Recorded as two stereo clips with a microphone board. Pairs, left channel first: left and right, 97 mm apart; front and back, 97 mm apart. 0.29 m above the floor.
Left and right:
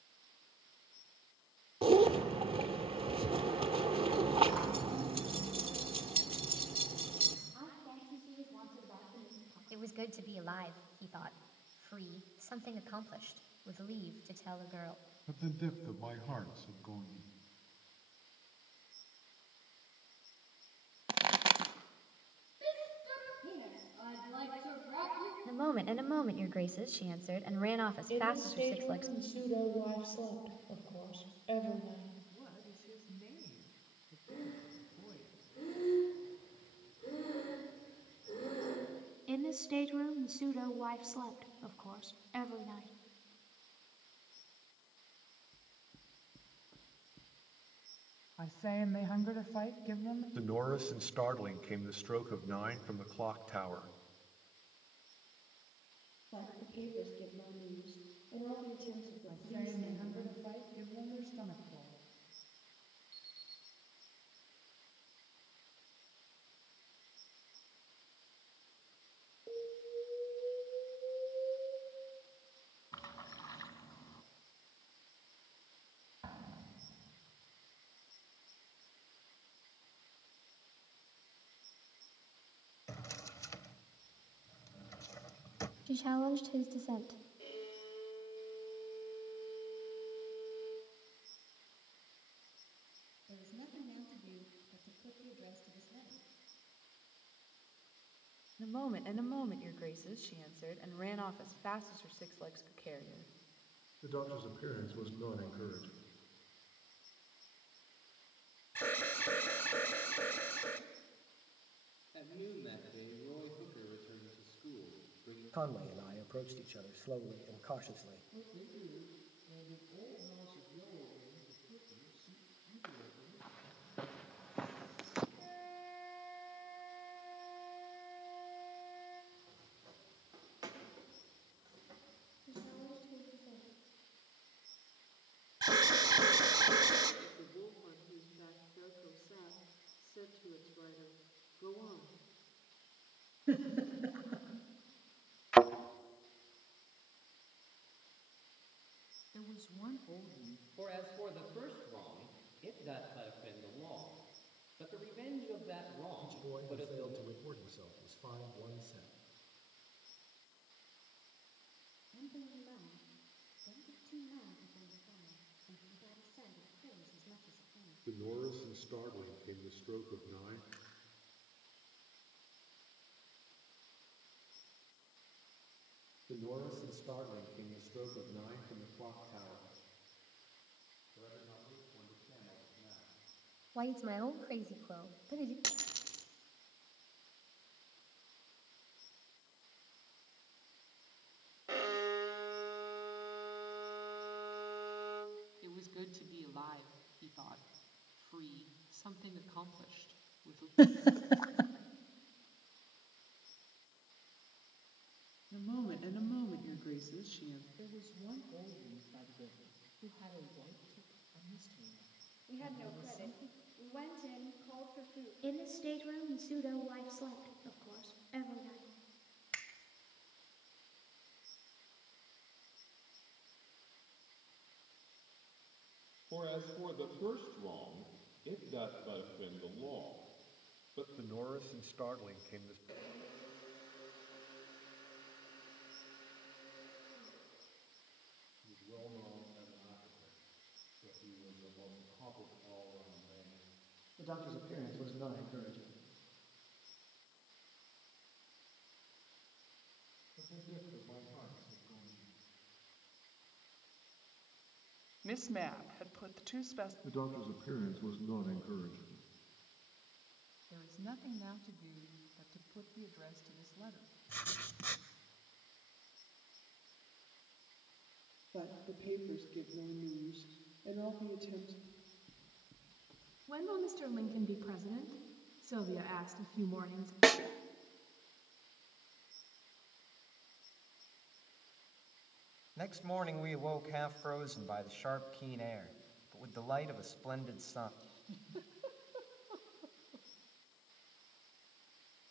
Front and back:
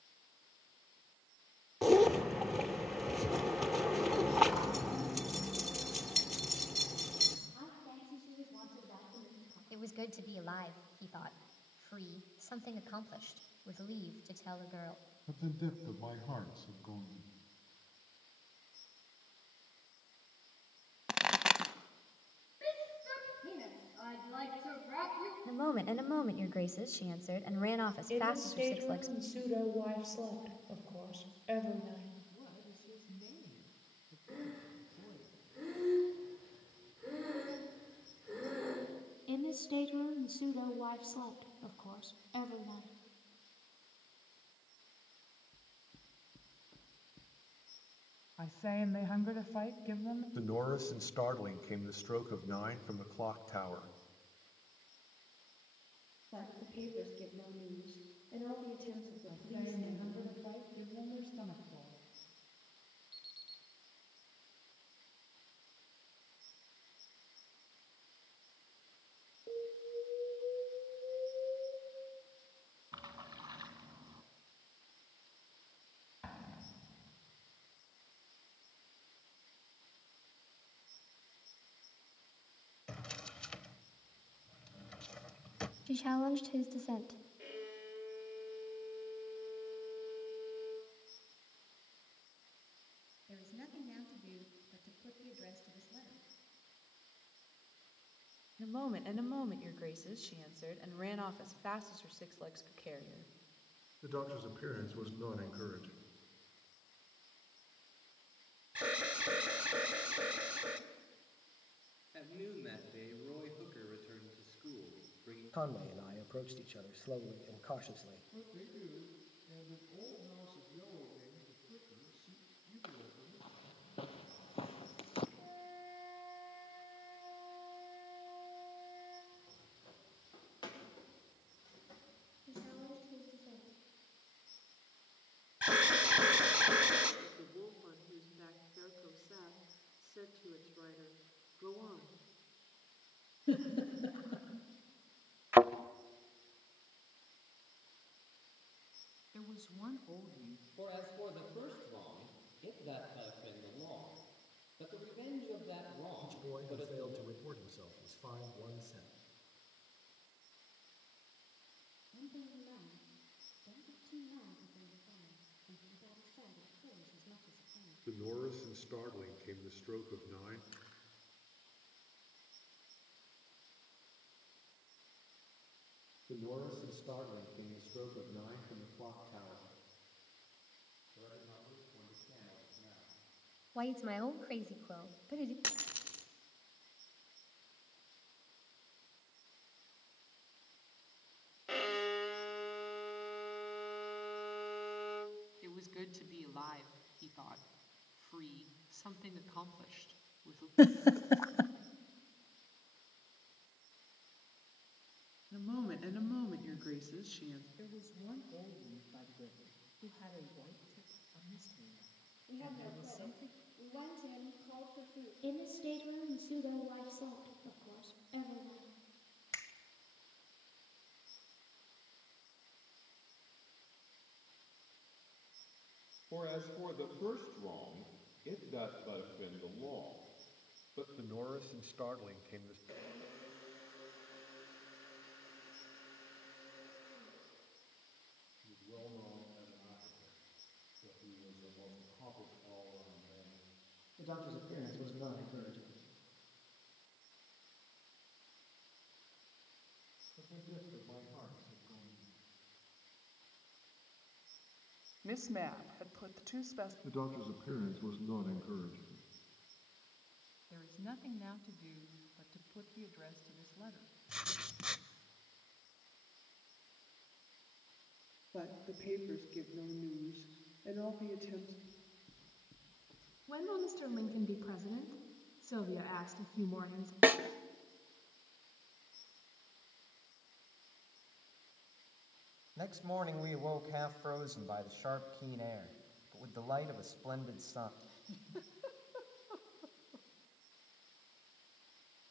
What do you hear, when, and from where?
1.8 s a zipper: 90° right, 2.5 m
7.5 s a woman speaking: 25° right, 9.5 m
9.7 s a woman speaking: 40° right, 1.8 m
15.3 s a man speaking: 15° left, 2 m
21.1 s a pop: 95° right, 0.7 m
22.6 s a shout: 75° right, 5.5 m
25.4 s a woman speaking: 35° right, 1.2 m
28.1 s a woman speaking: 95° left, 5.5 m
32.3 s a woman speaking: 20° left, 3.5 m
34.3 s breathing: 85° left, 8.5 m
39.3 s a woman speaking: 10° right, 2.5 m
45.5 s footsteps: 10° left, 2 m; by 47.3 s 45° left, 1.9 m
48.4 s a woman speaking: 55° left, 1.8 m
50.4 s a man speaking: 15° right, 1.5 m
56.3 s a woman speaking: 75° left, 8 m
59.3 s a woman speaking: 35° right, 6.5 m
63.1 s an alarm clock: 35° left, 4.5 m
69.5 s an alarm: straight ahead, 10 m
72.9 s a splash: 135° left, 1.6 m
76.2 s an explosion: 80° right, 1.8 m
82.9 s a drawer: 75° left, 0.5 m
85.9 s a woman speaking: 80° right, 1.4 m
87.4 s a violin: 105° left, 2.5 m
93.3 s a woman speaking: 90° right, 4.5 m
98.6 s a woman speaking: 105° left, 1.4 m
104.0 s a man speaking: 95° left, 4 m
108.8 s an alarm: 125° left, 2 m
112.1 s a man speaking: 80° left, 6 m
115.5 s a man speaking: 65° right, 1.3 m
118.3 s a man speaking: 90° right, 5.5 m
122.8 s footsteps: 20° left, 3.5 m; by 125.3 s 10° right, 0.8 m
125.4 s a flute: 10° left, 5 m
129.3 s footsteps: 35° right, 6 m; by 132.8 s 45° right, 8 m
132.4 s a woman speaking: 100° left, 5 m
135.6 s an alarm: 110° right, 1.8 m
137.2 s a woman speaking: 95° left, 3 m
143.5 s a giggle: 20° right, 4.5 m
145.5 s a thud: 160° left, 0.5 m
149.3 s a woman speaking: 85° left, 2.5 m
150.8 s a man speaking: 10° right, 6.5 m
156.2 s a man speaking: 95° right, 2.5 m
162.1 s a woman speaking: 40° left, 5 m
168.1 s a man speaking: 80° right, 3.5 m
170.7 s tapping: 15° left, 6 m
176.3 s a man speaking: 40° right, 6.5 m
181.2 s a man speaking: 40° left, 8.5 m
183.8 s a woman speaking: 80° right, 1.5 m
185.6 s a dropped coin: 110° right, 1.6 m
191.7 s a violin: 85° right, 0.7 m
195.6 s a woman speaking: 85° right, 2 m
200.8 s a giggle: 55° left, 0.7 m
205.5 s a woman speaking: 90° left, 3 m
207.8 s a woman speaking: 60° right, 4.5 m
212.5 s a woman speaking: 20° left, 6 m
215.4 s a woman speaking: 10° left, 5 m
219.5 s a finger snap: 25° left, 1.6 m
226.3 s a man speaking: 55° right, 5 m
231.2 s a man speaking: 130° right, 1.3 m
232.9 s a blender: 55° left, 6 m
238.6 s a man speaking: 20° right, 9 m
244.2 s a man speaking: 10° left, 9 m
250.4 s a man speaking: 60° left, 10 m
255.2 s a woman speaking: 170° right, 1.1 m
257.0 s a man speaking: 70° left, 2.5 m
260.7 s a woman speaking: 70° right, 2.0 m
264.3 s writing: 110° left, 0.8 m
268.5 s a woman speaking: 70° right, 5 m
271.9 s footsteps: 20° right, 6 m; by 273.3 s 15° right, 5 m
273.5 s a woman speaking: 50° right, 3 m
277.2 s a snare drum: straight behind, 0.8 m
282.8 s a man speaking: 175° left, 1.4 m
288.0 s a giggle: 80° right, 2.5 m